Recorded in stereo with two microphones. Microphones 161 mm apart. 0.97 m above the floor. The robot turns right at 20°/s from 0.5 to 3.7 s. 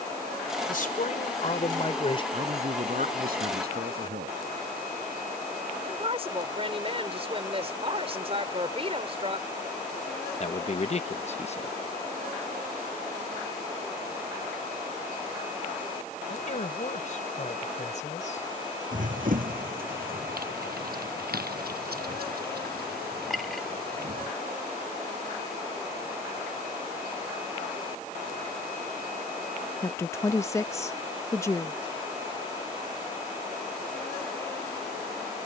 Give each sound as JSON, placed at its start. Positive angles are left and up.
{"t": 0.7, "sound": "a man speaking", "azimuth_deg": 115}
{"t": 2.3, "sound": "a man speaking", "side_deg": -45}
{"t": 5.8, "sound": "a woman speaking", "side_deg": -40}
{"t": 10.4, "sound": "a man speaking", "side_deg": 45}
{"t": 16.3, "sound": "a woman speaking", "side_deg": 50}
{"t": 18.9, "sound": "running footsteps", "side_deg": -55}
{"t": 23.3, "sound": "a clink", "side_deg": 0}
{"t": 29.8, "sound": "a woman speaking", "side_deg": 15}